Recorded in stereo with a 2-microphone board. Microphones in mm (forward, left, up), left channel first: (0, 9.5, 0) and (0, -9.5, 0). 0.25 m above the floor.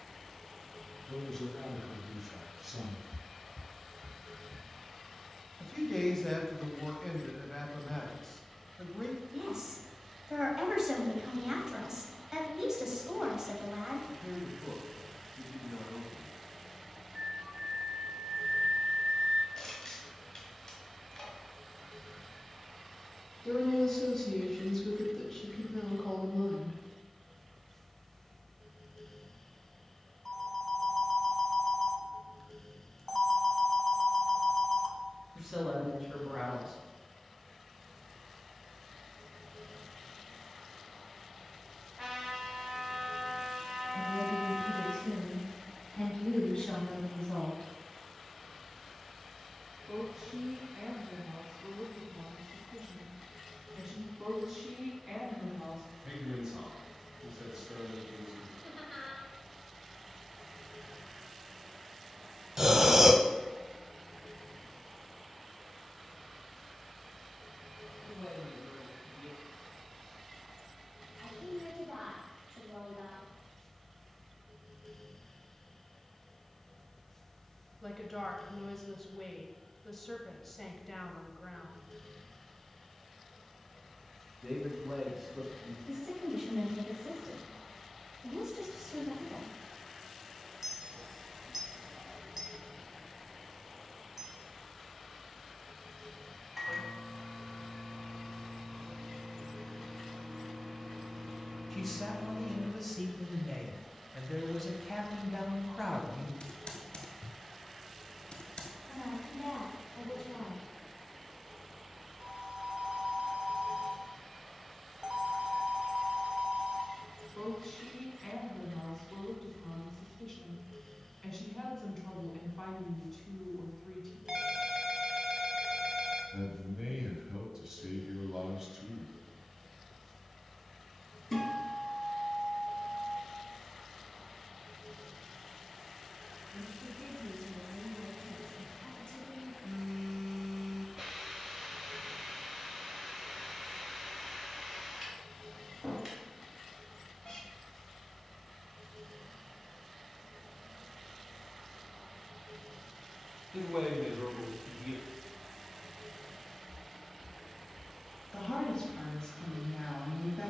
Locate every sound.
1.1 s a man speaking: 20° left (ahead or behind), 1.4 m; by 3.0 s 10° right (ahead or behind), 1.2 m
3.1 s footsteps: 30° right (ahead or behind), 0.6 m; by 4.7 s 10° left (ahead or behind), 1.5 m
5.6 s a man speaking: 15° left (ahead or behind), 0.9 m
9.3 s a woman speaking: 30° right (ahead or behind), 1.2 m
14.0 s a man speaking: 10° left (ahead or behind), 1.2 m
17.1 s a flute: 60° right (ahead or behind), 0.6 m
19.6 s crushing: 30° left (ahead or behind), 1.7 m
23.4 s a woman speaking: 10° left (ahead or behind), 1.7 m
30.2 s a phone ringing: 15° left (ahead or behind), 1.1 m
35.4 s a woman speaking: 25° right (ahead or behind), 2 m
42.0 s a trumpet: 25° right (ahead or behind), 1.4 m
44.0 s a woman speaking: 45° left (ahead or behind), 2 m
49.9 s a woman speaking: 25° right (ahead or behind), 1.7 m
54.2 s a woman speaking: 25° right (ahead or behind), 2.5 m
56.0 s a man speaking: 30° right (ahead or behind), 1.8 m
58.6 s laughter: centre (ahead or behind), 1.0 m
62.6 s breathing: 25° right (ahead or behind), 0.5 m
68.0 s a man speaking: 30° left (ahead or behind), 1.2 m
71.2 s a woman speaking: 30° right (ahead or behind), 1.4 m
77.8 s a woman speaking: 10° left (ahead or behind), 1.0 m
84.4 s a man speaking: 5° right (ahead or behind), 1.4 m
85.9 s a woman speaking: 25° right (ahead or behind), 1.0 m
90.6 s a clink: 15° right (ahead or behind), 0.8 m
96.6 s a microwave: 10° right (ahead or behind), 1.3 m
101.7 s a man speaking: centre (ahead or behind), 1.2 m
106.4 s typing on a keyboard: 55° left (ahead or behind), 0.9 m
108.9 s a woman speaking: 20° left (ahead or behind), 1.7 m
112.2 s a phone ringing: 40° right (ahead or behind), 0.7 m
117.3 s a woman speaking: 10° left (ahead or behind), 1.9 m
124.3 s a ringtone: 45° right (ahead or behind), 0.8 m
126.3 s a man speaking: 30° right (ahead or behind), 1.4 m
131.3 s a guitar: 20° left (ahead or behind), 2.0 m
136.5 s a woman speaking: 35° left (ahead or behind), 3 m
139.6 s a phone buzzing: 5° right (ahead or behind), 0.8 m
141.0 s a hiss: 30° right (ahead or behind), 2.5 m
145.0 s tapping: 20° right (ahead or behind), 3 m
147.2 s a guitar: 45° left (ahead or behind), 1.8 m
153.5 s a man speaking: 30° right (ahead or behind), 2 m
156.7 s footsteps: 85° right, 2.5 m; by 157.9 s 65° right (ahead or behind), 1.9 m
158.3 s a woman speaking: 30° left (ahead or behind), 1.5 m